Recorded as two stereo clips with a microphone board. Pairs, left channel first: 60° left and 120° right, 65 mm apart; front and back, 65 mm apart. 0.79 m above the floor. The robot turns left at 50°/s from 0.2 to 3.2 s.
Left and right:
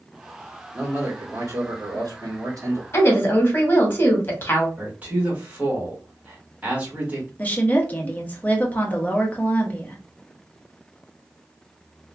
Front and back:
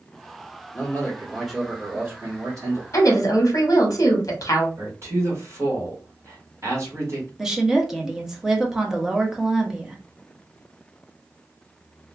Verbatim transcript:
No mother could watch over her offspring more tenderly. And of his own free will, too, the cow. To the full, as ridiculous. The Chinook Indians live upon the lower Columbia.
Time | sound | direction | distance
0.7 | a man speaking | 60° right | 1.3 m
2.9 | a woman speaking | 30° left | 0.9 m
4.8 | a man speaking | straight behind | 1.4 m
7.4 | a woman speaking | 105° left | 0.7 m